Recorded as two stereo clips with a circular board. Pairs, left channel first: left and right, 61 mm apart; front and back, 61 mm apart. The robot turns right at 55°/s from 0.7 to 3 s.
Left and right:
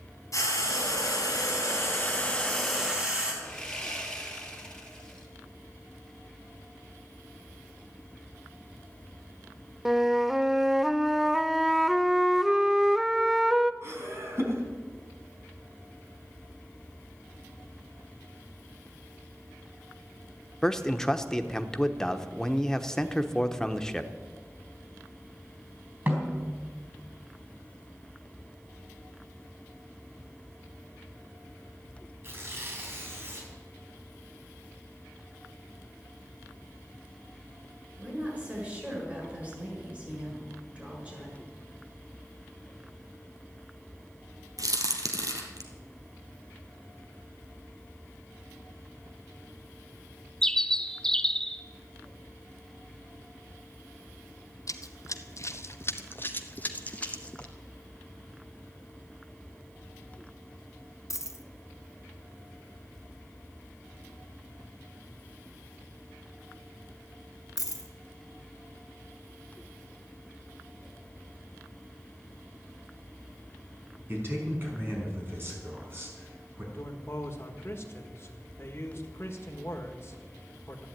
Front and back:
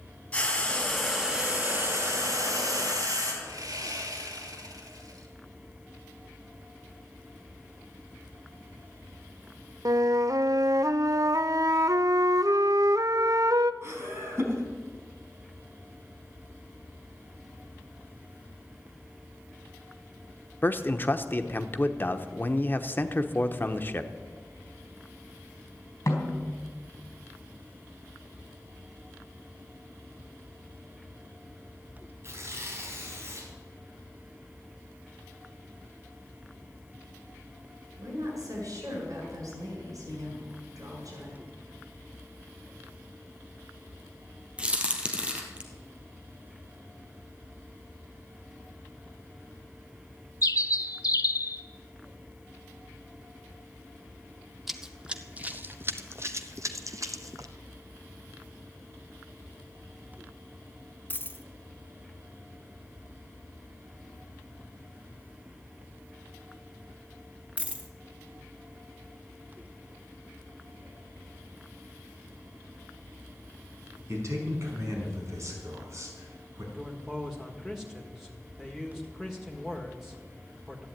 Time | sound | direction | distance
0.3 | frying | 75° left | 4.5 m
3.4 | sawing | 170° left | 2.5 m
9.8 | a flute | 175° right | 0.5 m
13.8 | laughter | 130° right | 4.5 m
20.6 | a man speaking | 15° left | 0.9 m
26.1 | a snare drum | 30° right | 4 m
32.2 | tearing paper | 135° right | 4 m
38.0 | a woman speaking | 155° right | 7 m
44.6 | a crack | 105° right | 2.5 m
50.4 | a bird | 10° left | 0.6 m
54.7 | running footsteps | 95° left | 0.9 m
61.1 | a dropped coin | 60° left | 1.3 m
67.6 | a dropped coin | 115° left | 2.5 m
74.1 | a man speaking | 140° right | 5 m
76.7 | a man speaking | 100° left | 1.6 m